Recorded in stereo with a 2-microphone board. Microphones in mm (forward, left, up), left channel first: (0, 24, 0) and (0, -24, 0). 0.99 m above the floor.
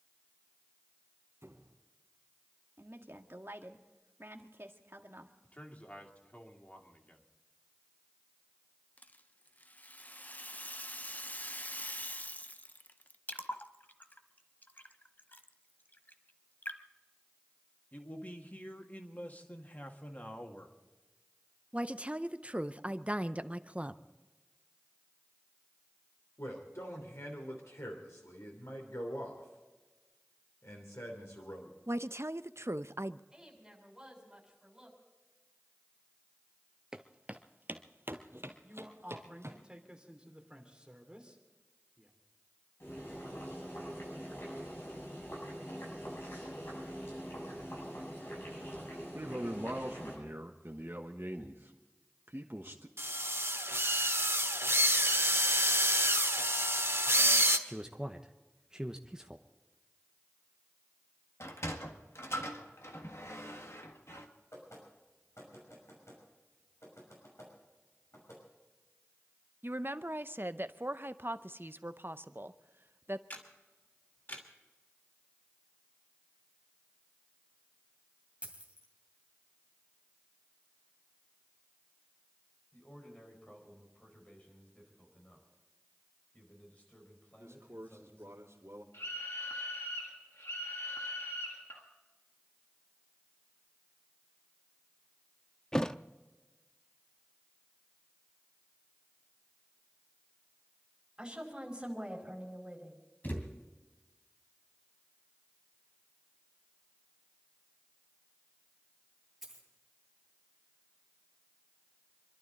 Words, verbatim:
And Mitya, delighted, ran to kiss Kalganov. He turned his eyes to Helen Wotton again. It will be here in less than half an hour. Why, to tell you the truth, I dined at my club. Well, don't handle it carelessly. It might go off. And sadness arose. Why, to tell you the truth, I... Abe never was much for looks. You are offering to take us into the French service? Yeah. three hundred miles from here, in the Alleghenies, people st- She was quiet. She was peaceful. You remember I said that four hypotheses were possible. That the ordinary problem of perturbation is difficult enough. Given a disturbing planet, this course has brought us well. I shall find some way of earning a living.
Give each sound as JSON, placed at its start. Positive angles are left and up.
{"t": 1.4, "sound": "a squeak", "side_deg": -70, "distance_m": 2.5}
{"t": 2.8, "sound": "a woman speaking", "side_deg": -55, "distance_m": 1.7}
{"t": 5.4, "sound": "a man speaking", "side_deg": 30, "distance_m": 2.5}
{"t": 9.0, "sound": "a rattle", "side_deg": 35, "distance_m": 0.6}
{"t": 13.3, "sound": "a splash", "side_deg": 40, "distance_m": 1.1}
{"t": 17.9, "sound": "a man speaking", "side_deg": 35, "distance_m": 1.9}
{"t": 21.7, "sound": "a woman speaking", "side_deg": -25, "distance_m": 0.6}
{"t": 26.4, "sound": "a man speaking", "side_deg": 80, "distance_m": 3.0}
{"t": 31.9, "sound": "a woman speaking", "side_deg": -65, "distance_m": 0.5}
{"t": 33.3, "sound": "a woman speaking", "side_deg": -10, "distance_m": 6.5}
{"t": 36.9, "sound": "footsteps", "side_deg": -15, "distance_m": 1.0}
{"t": 38.6, "sound": "a man speaking", "side_deg": -20, "distance_m": 3.0}
{"t": 42.8, "sound": "boiling", "side_deg": 55, "distance_m": 8.0}
{"t": 49.1, "sound": "a man speaking", "side_deg": -55, "distance_m": 1.3}
{"t": 53.0, "sound": "a drill", "side_deg": -60, "distance_m": 1.3}
{"t": 57.7, "sound": "a man speaking", "side_deg": -15, "distance_m": 0.9}
{"t": 61.4, "sound": "a sliding door", "side_deg": 65, "distance_m": 1.7}
{"t": 64.5, "sound": "knocking", "side_deg": 70, "distance_m": 6.0}
{"t": 69.6, "sound": "a woman speaking", "side_deg": -50, "distance_m": 0.7}
{"t": 73.3, "sound": "a camera shutter", "side_deg": 40, "distance_m": 2.5}
{"t": 78.4, "sound": "a dropped coin", "side_deg": -25, "distance_m": 2.5}
{"t": 82.7, "sound": "a man speaking", "side_deg": 30, "distance_m": 5.0}
{"t": 87.4, "sound": "a man speaking", "side_deg": -70, "distance_m": 3.0}
{"t": 88.9, "sound": "a scream", "side_deg": 65, "distance_m": 1.7}
{"t": 95.7, "sound": "a thud", "side_deg": 15, "distance_m": 0.5}
{"t": 101.2, "sound": "a woman speaking", "side_deg": -15, "distance_m": 5.0}
{"t": 103.2, "sound": "a thud", "side_deg": 40, "distance_m": 3.0}
{"t": 109.4, "sound": "a dropped coin", "side_deg": 5, "distance_m": 8.5}